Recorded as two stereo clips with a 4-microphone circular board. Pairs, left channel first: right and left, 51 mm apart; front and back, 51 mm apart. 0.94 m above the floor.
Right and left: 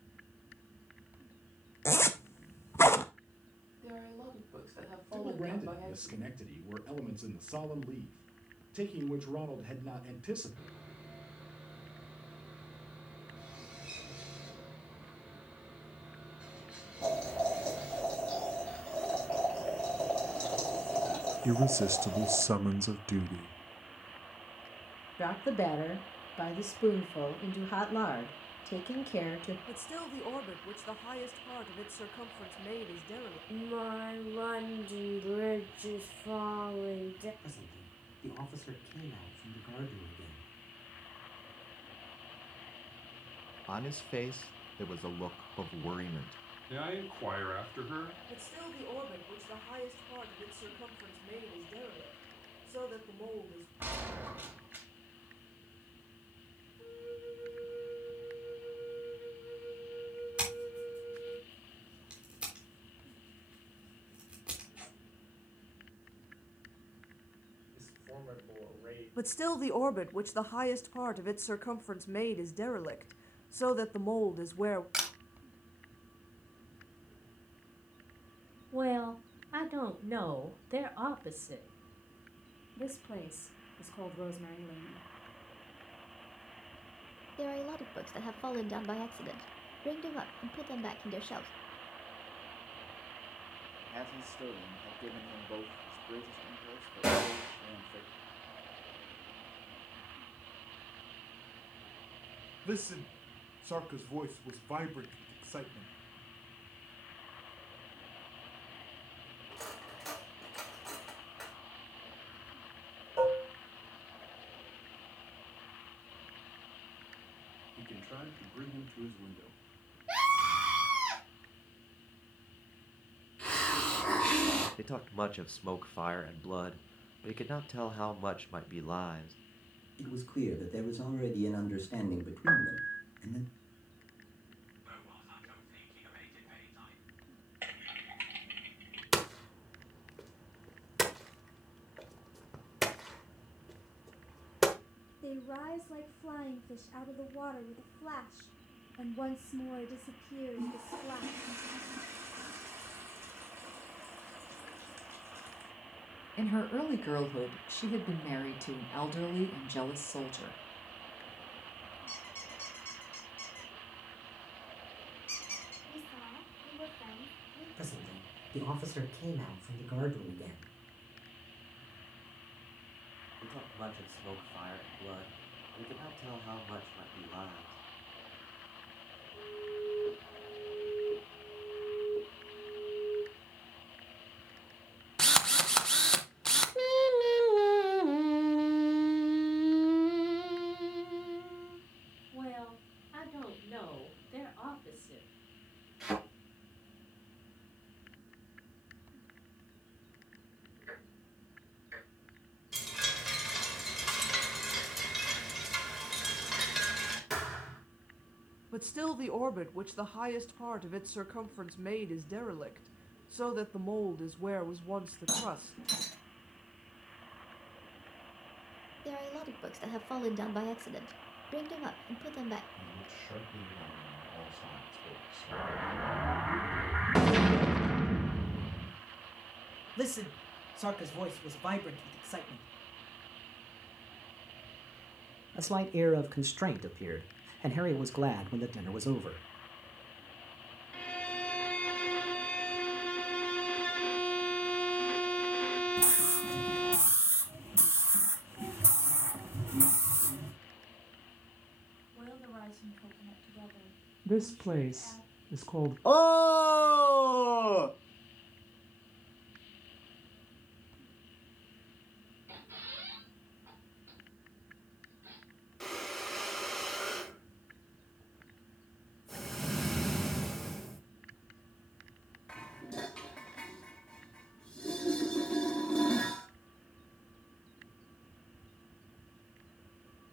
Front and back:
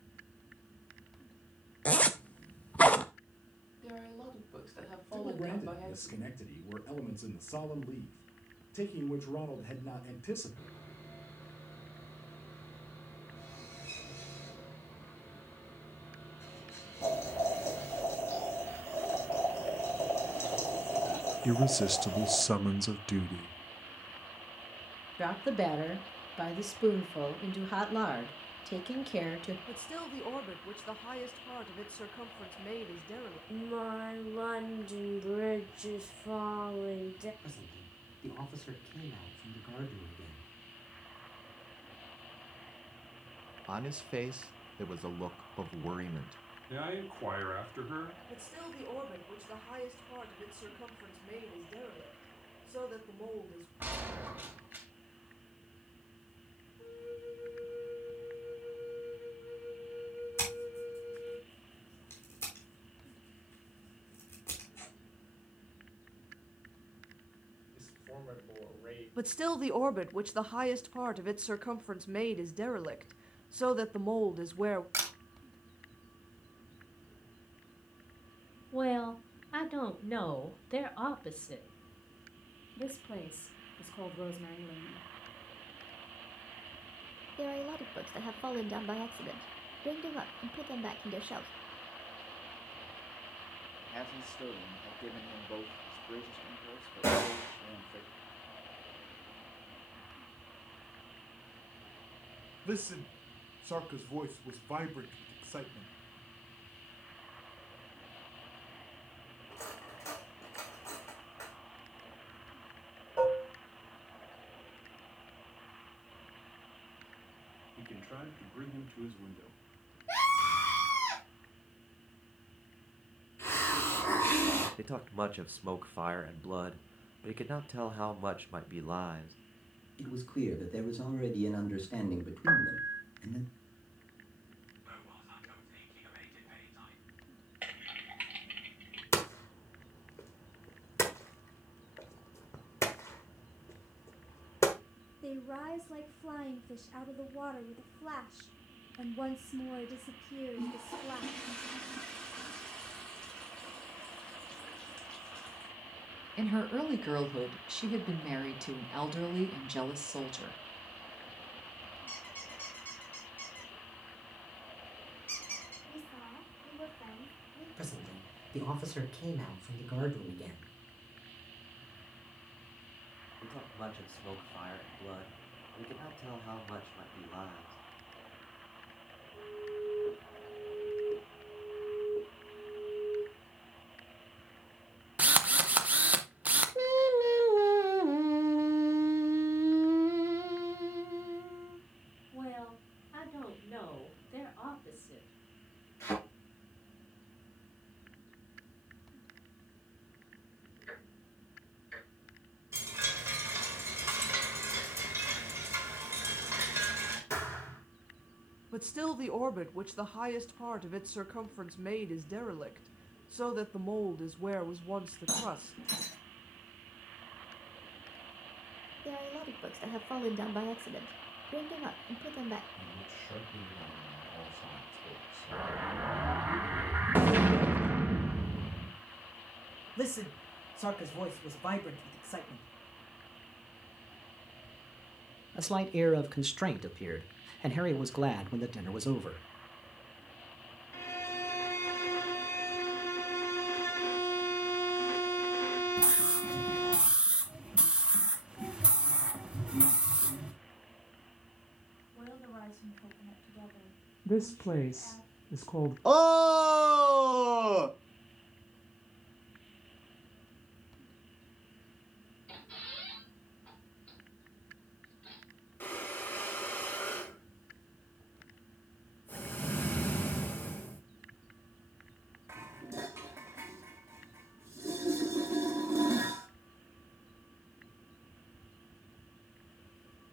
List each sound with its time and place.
1.9 s a zipper: 60° right, 0.6 m
3.8 s a woman speaking: 90° left, 4 m
5.1 s a man speaking: 25° left, 2 m
10.6 s sawing: 25° left, 2.5 m
17.0 s boiling: 20° right, 4.5 m
21.4 s a man speaking: 85° left, 0.5 m
25.2 s a woman speaking: 95° right, 1.4 m
29.7 s a woman speaking: 60° right, 0.8 m
33.5 s singing: 115° left, 1.0 m
37.4 s a man speaking: 70° right, 2.5 m
43.7 s a man speaking: 130° right, 0.5 m
46.7 s a man speaking: 155° left, 2 m
48.3 s a woman speaking: 110° left, 3 m
53.8 s a gunshot: 130° left, 2.5 m
56.8 s a flute: 30° right, 3.5 m
60.4 s scissors: 25° left, 3.5 m
64.8 s tearing paper: 25° left, 7 m
67.7 s a man speaking: 95° left, 4.5 m
69.2 s a woman speaking: 115° right, 0.6 m
74.9 s a camera shutter: 170° left, 2.5 m
78.7 s a woman speaking: 65° left, 1.2 m
82.8 s a woman speaking: 55° right, 1.5 m
87.4 s a woman speaking: 140° right, 0.6 m
93.9 s a man speaking: 70° left, 1.3 m
97.0 s a gunshot: 10° left, 5.5 m
102.7 s a man speaking: 135° left, 1.4 m
109.5 s cutlery clinking: straight ahead, 2 m
113.2 s dishes clattering: 115° left, 2.5 m
117.8 s a man speaking: 120° left, 2.5 m
120.1 s a scream: 25° left, 2 m
123.4 s a hiss: 20° right, 5.5 m
124.8 s a man speaking: 145° right, 0.7 m
130.0 s a man speaking: 60° right, 2.5 m
132.5 s a piano: 155° left, 1.5 m
134.8 s whispering: 125° left, 1.2 m
137.6 s typing on a keyboard: 125° left, 1.3 m
139.1 s hammering: 5° left, 1.2 m
145.2 s a woman speaking: 85° right, 1.0 m
150.6 s a toilet flushing: 70° left, 2 m
156.4 s a woman speaking: 110° right, 1.3 m
162.1 s a squeak: 45° right, 1.8 m
165.9 s a woman speaking: straight ahead, 3 m
167.8 s a man speaking: 95° left, 3.5 m
173.4 s a man speaking: 60° left, 3 m
179.3 s an alarm: 20° right, 5.5 m
185.2 s a drill: 155° right, 0.8 m
186.8 s singing: 175° left, 0.9 m
192.3 s a woman speaking: 30° right, 3 m
196.0 s a thud: 10° left, 5 m
200.9 s ticking: 70° left, 4 m
202.7 s a chime: 175° left, 2.5 m
207.3 s a thud: straight ahead, 6 m
208.7 s a woman speaking: 135° left, 0.6 m
215.3 s a rattle: straight ahead, 5 m
219.1 s a woman speaking: straight behind, 1.1 m
222.8 s a man speaking: 15° left, 6.5 m
225.5 s an explosion: 170° left, 1.1 m
230.0 s a man speaking: 10° left, 1.7 m
235.6 s a man speaking: 100° left, 1.0 m
240.9 s a violin: 25° right, 0.7 m
246.0 s a scream: 110° left, 1.6 m
252.2 s a woman speaking: straight ahead, 4.5 m
254.2 s a woman speaking: 10° left, 0.8 m
256.1 s a shout: 110° right, 0.5 m
262.5 s a squeak: 65° left, 4.5 m
265.8 s breathing: 10° right, 1.0 m
272.5 s dishes clattering: 160° right, 1.1 m